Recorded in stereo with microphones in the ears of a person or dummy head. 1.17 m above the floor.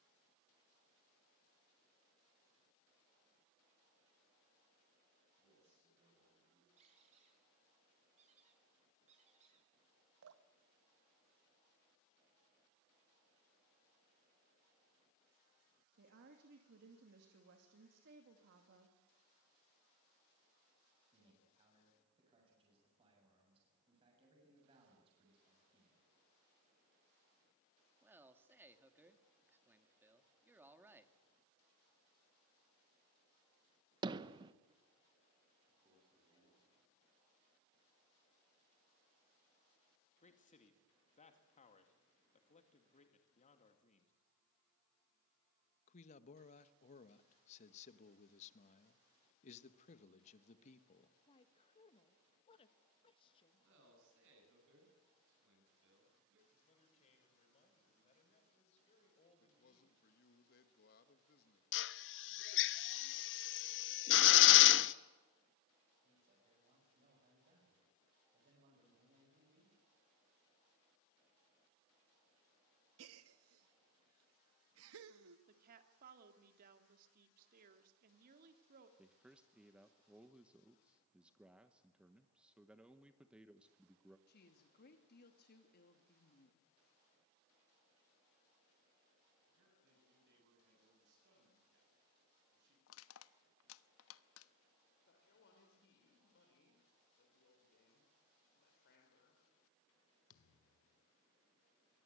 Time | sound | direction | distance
5.4 | a man speaking | 40° right (ahead or behind) | 9.5 m
6.8 | a squeak | 35° right (ahead or behind) | 6 m
10.2 | dripping | 65° right (ahead or behind) | 1.0 m
16.0 | a woman speaking | 55° right (ahead or behind) | 2.5 m
21.1 | a man speaking | 25° right (ahead or behind) | 7 m
28.0 | a man speaking | 5° right (ahead or behind) | 1.7 m
34.0 | hammering | 25° right (ahead or behind) | 0.8 m
35.7 | a man speaking | 30° right (ahead or behind) | 9.5 m
40.2 | a man speaking | 35° left (ahead or behind) | 1.9 m
45.9 | a man speaking | 45° left (ahead or behind) | 1.1 m
51.3 | a woman speaking | 35° left (ahead or behind) | 1.4 m
53.6 | a man speaking | 60° right (ahead or behind) | 9.5 m
56.5 | a man speaking | 40° left (ahead or behind) | 6.5 m
59.3 | a man speaking | 60° left (ahead or behind) | 1.6 m
61.7 | a drill | 55° left (ahead or behind) | 0.6 m
66.0 | a man speaking | 55° right (ahead or behind) | 6.5 m
73.0 | a gasp | 75° right (ahead or behind) | 1.1 m
75.5 | a woman speaking | 45° right (ahead or behind) | 2 m
79.0 | a man speaking | centre (ahead or behind) | 0.9 m
84.3 | a woman speaking | 45° left (ahead or behind) | 2.5 m
89.5 | a man speaking | 70° right (ahead or behind) | 7.5 m
92.9 | crushing | 75° left (ahead or behind) | 0.9 m
95.1 | a man speaking | 55° left (ahead or behind) | 3.5 m
100.3 | a thud | 60° left (ahead or behind) | 1.3 m